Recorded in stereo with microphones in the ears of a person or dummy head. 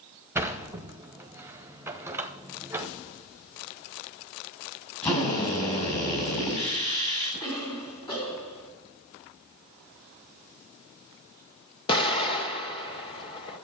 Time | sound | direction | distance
0.3 | a sliding door | 5° right (ahead or behind) | 0.8 m
5.0 | a drill | 35° left (ahead or behind) | 6.5 m
7.4 | a cough | 30° left (ahead or behind) | 3 m
11.9 | an explosion | 25° left (ahead or behind) | 2.0 m